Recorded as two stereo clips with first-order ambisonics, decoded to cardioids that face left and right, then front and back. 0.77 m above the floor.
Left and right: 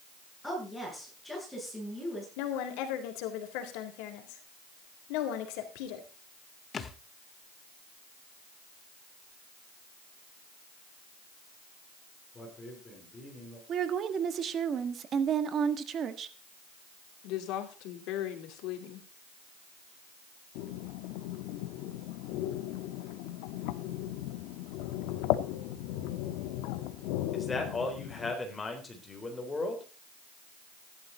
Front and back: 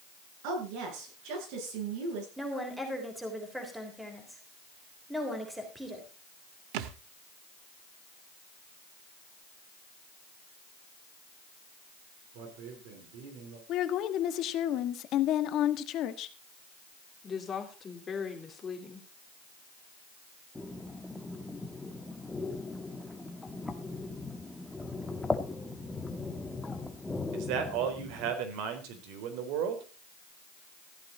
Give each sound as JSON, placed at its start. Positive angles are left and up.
{"t": 0.4, "sound": "a woman speaking", "azimuth_deg": 180, "distance_m": 9.0}
{"t": 2.4, "sound": "a woman speaking", "azimuth_deg": 95, "distance_m": 3.5}
{"t": 6.7, "sound": "a thud", "azimuth_deg": 160, "distance_m": 1.1}
{"t": 12.3, "sound": "a man speaking", "azimuth_deg": 165, "distance_m": 8.0}
{"t": 13.7, "sound": "a woman speaking", "azimuth_deg": -35, "distance_m": 1.4}
{"t": 17.2, "sound": "a woman speaking", "azimuth_deg": 70, "distance_m": 2.5}
{"t": 20.6, "sound": "breathing", "azimuth_deg": 85, "distance_m": 1.1}
{"t": 27.3, "sound": "a man speaking", "azimuth_deg": 165, "distance_m": 3.5}